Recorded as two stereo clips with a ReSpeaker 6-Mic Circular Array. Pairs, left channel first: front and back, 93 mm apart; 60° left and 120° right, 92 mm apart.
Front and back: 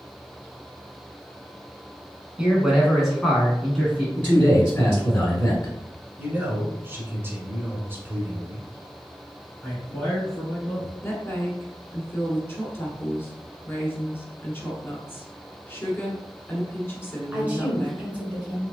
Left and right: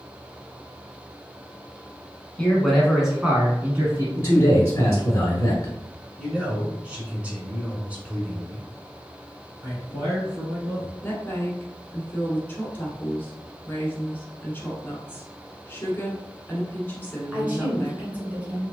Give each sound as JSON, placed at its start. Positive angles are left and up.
{"t": 2.4, "sound": "a man speaking", "azimuth_deg": 120, "distance_m": 1.2}
{"t": 4.2, "sound": "a man speaking", "azimuth_deg": 35, "distance_m": 1.4}
{"t": 6.2, "sound": "a man speaking", "azimuth_deg": -175, "distance_m": 1.2}
{"t": 9.6, "sound": "a man speaking", "azimuth_deg": -80, "distance_m": 1.7}
{"t": 11.0, "sound": "a woman speaking", "azimuth_deg": 25, "distance_m": 1.1}
{"t": 17.3, "sound": "a woman speaking", "azimuth_deg": -140, "distance_m": 1.5}